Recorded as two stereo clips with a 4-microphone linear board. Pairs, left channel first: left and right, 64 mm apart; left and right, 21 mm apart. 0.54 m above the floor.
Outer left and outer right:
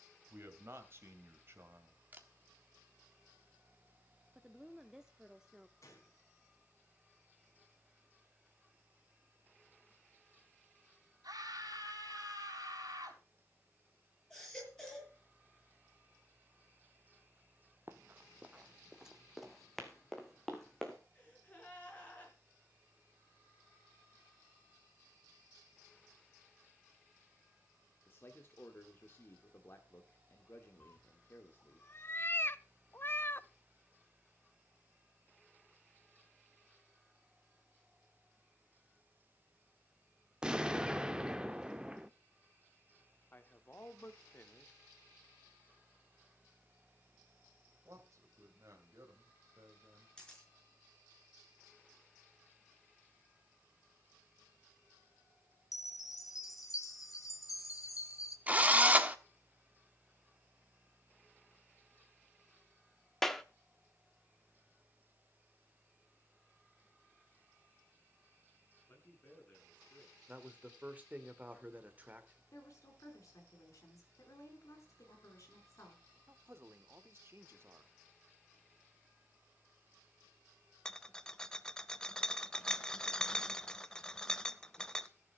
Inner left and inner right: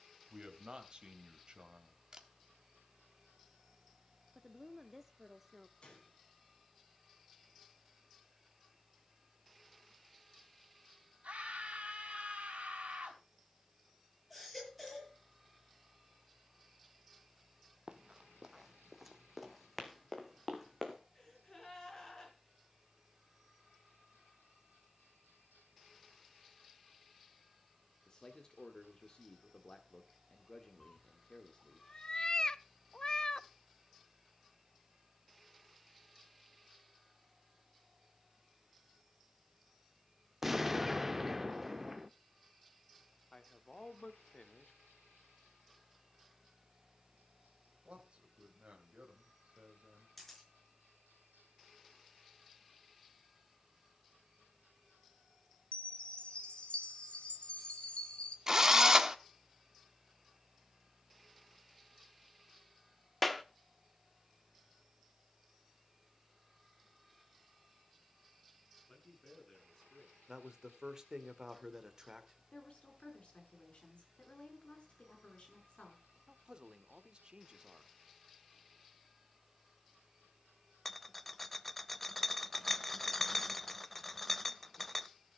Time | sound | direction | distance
0.3 | a man speaking | 40° right (ahead or behind) | 2.5 m
2.1 | a camera shutter | 30° right (ahead or behind) | 1.4 m
4.3 | a woman speaking | 10° right (ahead or behind) | 0.8 m
5.8 | a gunshot | 50° left (ahead or behind) | 3.5 m
11.2 | a scream | 75° right (ahead or behind) | 4 m
14.3 | a baby crying | 10° left (ahead or behind) | 7.5 m
17.9 | running footsteps | 40° right (ahead or behind) | 1.1 m
21.1 | a gasp | 25° left (ahead or behind) | 4.5 m
28.1 | a man speaking | 35° left (ahead or behind) | 1.6 m
30.8 | a cat meowing | 35° left (ahead or behind) | 0.6 m
40.4 | an explosion | 15° right (ahead or behind) | 0.7 m
43.3 | a man speaking | 30° left (ahead or behind) | 1.2 m
47.8 | a man speaking | 50° right (ahead or behind) | 2.5 m
50.2 | a camera shutter | 15° left (ahead or behind) | 5 m
55.7 | a chime | 60° left (ahead or behind) | 2.0 m
58.5 | a drill | 25° right (ahead or behind) | 1.0 m
63.2 | a clap | 5° left (ahead or behind) | 0.9 m
68.9 | a man speaking | 25° left (ahead or behind) | 6 m
70.3 | a man speaking | 25° right (ahead or behind) | 1.7 m
72.5 | a woman speaking | 55° left (ahead or behind) | 5.5 m
76.3 | a man speaking | 40° right (ahead or behind) | 1.1 m
80.8 | a rattle | 10° left (ahead or behind) | 0.7 m